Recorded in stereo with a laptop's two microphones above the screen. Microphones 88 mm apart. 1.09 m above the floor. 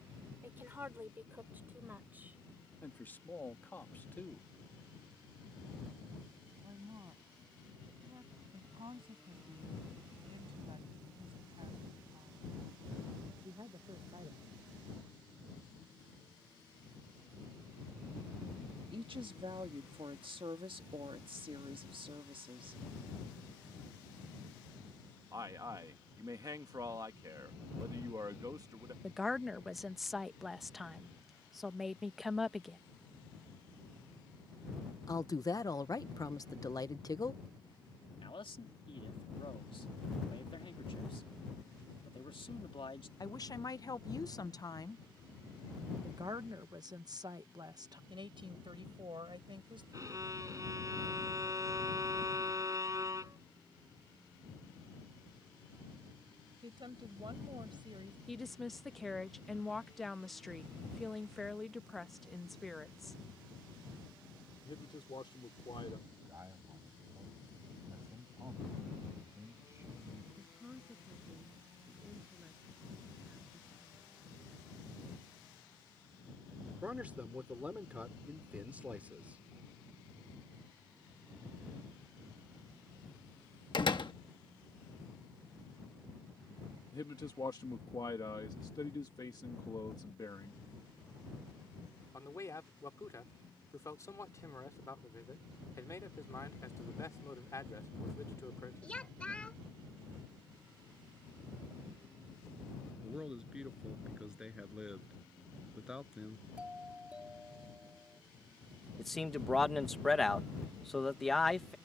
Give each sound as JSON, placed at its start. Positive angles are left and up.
{"t": 0.4, "sound": "a woman speaking", "side_deg": -25}
{"t": 2.8, "sound": "a man speaking", "side_deg": 20}
{"t": 6.6, "sound": "a woman speaking", "side_deg": -40}
{"t": 8.5, "sound": "a woman speaking", "side_deg": -80}
{"t": 13.4, "sound": "a man speaking", "side_deg": -70}
{"t": 18.9, "sound": "a woman speaking", "side_deg": -75}
{"t": 25.3, "sound": "a man speaking", "side_deg": -40}
{"t": 29.0, "sound": "a woman speaking", "side_deg": 0}
{"t": 35.1, "sound": "a woman speaking", "side_deg": 45}
{"t": 38.2, "sound": "a man speaking", "side_deg": 80}
{"t": 43.2, "sound": "a woman speaking", "side_deg": 45}
{"t": 46.0, "sound": "a woman speaking", "side_deg": -50}
{"t": 48.1, "sound": "a woman speaking", "side_deg": -65}
{"t": 49.9, "sound": "a violin", "side_deg": -40}
{"t": 56.6, "sound": "a woman speaking", "side_deg": -60}
{"t": 58.3, "sound": "a woman speaking", "side_deg": 0}
{"t": 64.6, "sound": "a man speaking", "side_deg": 70}
{"t": 66.1, "sound": "a man speaking", "side_deg": -30}
{"t": 70.4, "sound": "a woman speaking", "side_deg": -10}
{"t": 76.8, "sound": "a man speaking", "side_deg": -15}
{"t": 83.7, "sound": "a door slam", "side_deg": 65}
{"t": 86.9, "sound": "a man speaking", "side_deg": 50}
{"t": 92.1, "sound": "a man speaking", "side_deg": 35}
{"t": 98.8, "sound": "a woman speaking", "side_deg": 15}
{"t": 103.0, "sound": "a man speaking", "side_deg": -10}
{"t": 106.6, "sound": "a doorbell", "side_deg": -15}
{"t": 109.0, "sound": "a man speaking", "side_deg": 5}